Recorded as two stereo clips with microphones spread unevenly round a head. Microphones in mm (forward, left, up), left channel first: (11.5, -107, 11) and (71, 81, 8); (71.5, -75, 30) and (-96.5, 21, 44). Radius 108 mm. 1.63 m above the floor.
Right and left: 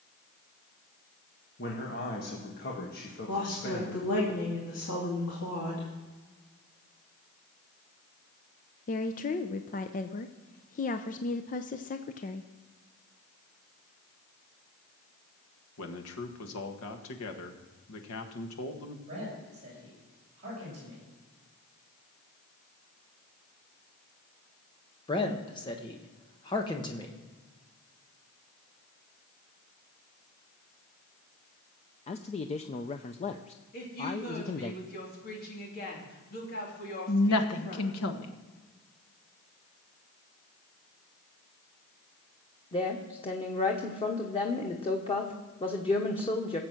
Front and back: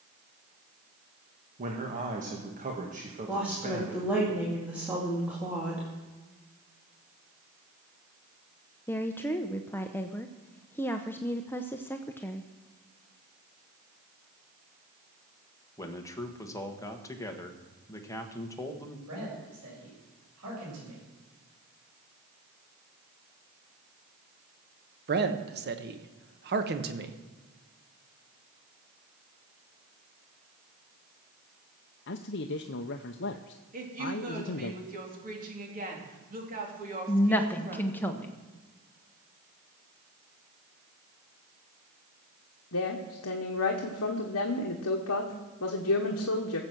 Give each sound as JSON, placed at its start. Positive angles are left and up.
{"t": 1.6, "sound": "a man speaking", "azimuth_deg": -160, "distance_m": 1.7}
{"t": 3.3, "sound": "a woman speaking", "azimuth_deg": -130, "distance_m": 2.5}
{"t": 8.9, "sound": "a woman speaking", "azimuth_deg": -110, "distance_m": 0.6}
{"t": 15.8, "sound": "a man speaking", "azimuth_deg": -105, "distance_m": 1.7}
{"t": 19.1, "sound": "a man speaking", "azimuth_deg": 135, "distance_m": 6.5}
{"t": 25.1, "sound": "a man speaking", "azimuth_deg": 180, "distance_m": 1.2}
{"t": 32.1, "sound": "a man speaking", "azimuth_deg": -55, "distance_m": 0.6}
{"t": 33.7, "sound": "a woman speaking", "azimuth_deg": -160, "distance_m": 3.0}
{"t": 37.1, "sound": "a woman speaking", "azimuth_deg": -110, "distance_m": 1.4}
{"t": 42.7, "sound": "a woman speaking", "azimuth_deg": -45, "distance_m": 1.2}